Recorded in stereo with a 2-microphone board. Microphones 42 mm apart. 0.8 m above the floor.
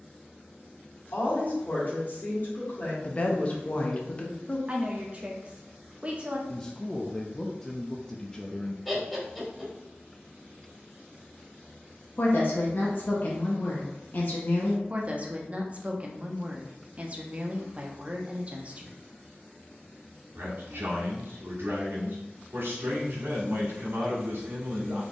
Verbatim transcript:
All his portraits seem to proclaim the bed was white, but the pillow. I know your tricks. Wait till I. In school, they looked and looked at each other and. Porthos, who had not spoken one word, answered merely. Porthos, who had not spoken one word, answered merely by a word and a gesture. Perhaps giants or dragons or strange men might come out of this inland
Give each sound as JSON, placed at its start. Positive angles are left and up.
{"t": 1.1, "sound": "a woman speaking", "side_deg": 50, "distance_m": 2.0}
{"t": 3.0, "sound": "a woman speaking", "side_deg": 30, "distance_m": 0.8}
{"t": 4.7, "sound": "a woman speaking", "side_deg": -30, "distance_m": 0.6}
{"t": 6.5, "sound": "a man speaking", "side_deg": 10, "distance_m": 0.5}
{"t": 8.8, "sound": "laughter", "side_deg": 0, "distance_m": 2.5}
{"t": 12.2, "sound": "a woman speaking", "side_deg": 45, "distance_m": 0.9}
{"t": 14.9, "sound": "a woman speaking", "side_deg": -30, "distance_m": 0.8}
{"t": 20.4, "sound": "a man speaking", "side_deg": -60, "distance_m": 2.0}